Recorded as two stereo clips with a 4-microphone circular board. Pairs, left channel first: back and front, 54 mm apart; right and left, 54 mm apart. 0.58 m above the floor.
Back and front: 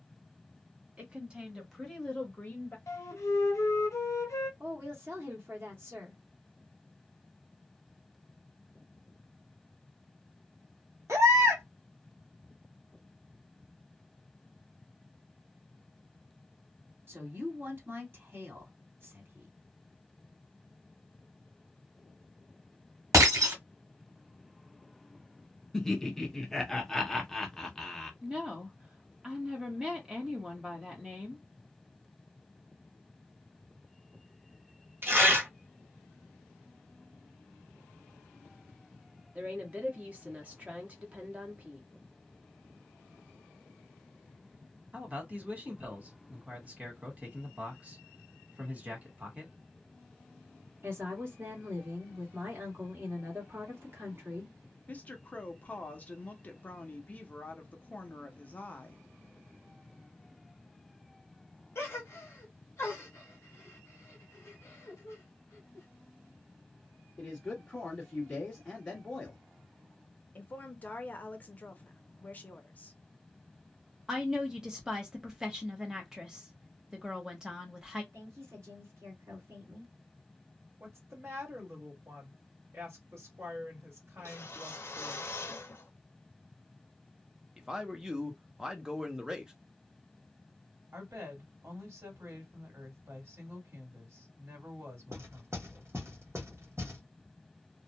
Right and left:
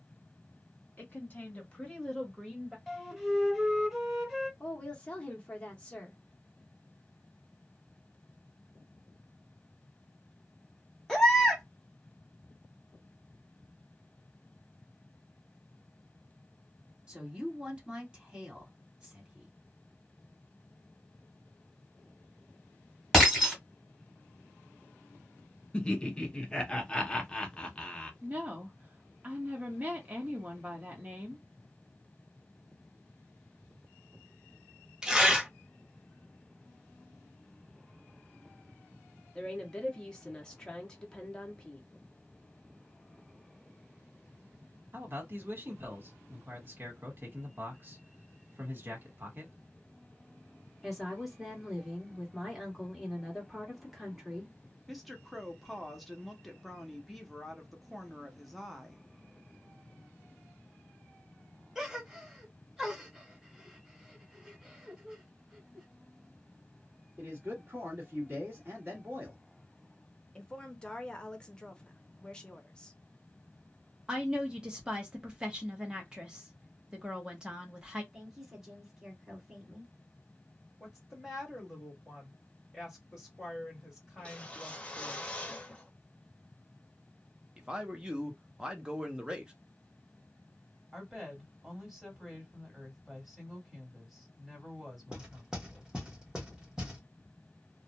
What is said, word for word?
It contained a pretty little green bag. Oh, we'll sell him for that, sir. So you want my tail, said he. No, I never met anyone by that name. There ain't a bit of use in us trying to depend on Pete. How about these wishing pills? Inquired the Scarecrow, taking the box from his jacket pocket. As I was then living with my uncle in another part of the country... Mister Crow paused and looked at Brownie Beaver out of the corner of his eye. It is good corned a few days and then boiled. Inform Darya Alexandrovna where she orders. I know you despise the profession of an actress, the girl went on with height. Thank you, said Jimmy Scarecrow faintly. What's the matter, little one? Asked the squire in his kind, blunt voice. If I were you, I'd go in the race. Our bed, only separated from the earth by a single canvas, never was more comfortable.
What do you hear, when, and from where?
1.0 s a woman speaking: 55° right, 1.6 m; by 2.8 s 165° left, 1.3 m
2.9 s a flute: 175° left, 0.9 m
4.6 s a woman speaking: 25° right, 1.0 m
11.1 s a baby crying: 10° right, 1.2 m
17.1 s a woman speaking: 25° left, 1.7 m
23.1 s breaking glass: 5° right, 1.6 m
25.7 s laughter: 110° right, 0.7 m
28.2 s a woman speaking: 60° left, 1.1 m
35.0 s tearing paper: 15° left, 0.9 m
39.4 s a woman speaking: 25° right, 0.8 m
44.9 s a man speaking: 55° left, 1.4 m
50.8 s a woman speaking: straight ahead, 1.6 m
54.9 s a woman speaking: straight behind, 0.7 m
61.8 s a gasp: 165° left, 1.0 m
67.2 s a man speaking: 115° left, 1.5 m
70.3 s a woman speaking: 150° right, 0.7 m
74.1 s a woman speaking: 50° left, 0.9 m
78.1 s a woman speaking: 10° left, 2 m
80.8 s a woman speaking: 15° left, 1.6 m
84.2 s a whoosh: 155° right, 0.7 m
87.6 s a man speaking: 50° left, 0.6 m
90.9 s a woman speaking: 5° left, 2.0 m
95.1 s knocking: 15° left, 1.2 m